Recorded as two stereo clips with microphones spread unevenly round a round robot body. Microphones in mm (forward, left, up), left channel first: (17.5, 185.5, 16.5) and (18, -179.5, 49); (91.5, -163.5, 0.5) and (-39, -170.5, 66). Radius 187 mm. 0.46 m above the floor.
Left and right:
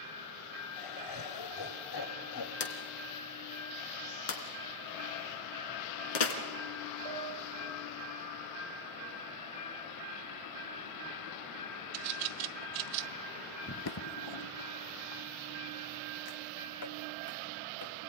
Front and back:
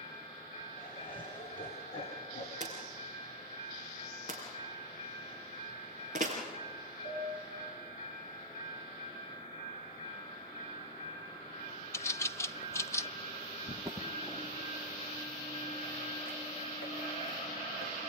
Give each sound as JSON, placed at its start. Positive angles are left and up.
{"t": 0.8, "sound": "laughter", "azimuth_deg": 80, "distance_m": 2.0}
{"t": 2.6, "sound": "a drawer", "azimuth_deg": 75, "distance_m": 3.0}
{"t": 7.0, "sound": "a piano", "azimuth_deg": 15, "distance_m": 7.5}
{"t": 11.9, "sound": "a bird", "azimuth_deg": -60, "distance_m": 1.0}
{"t": 13.7, "sound": "footsteps", "azimuth_deg": 155, "distance_m": 0.7}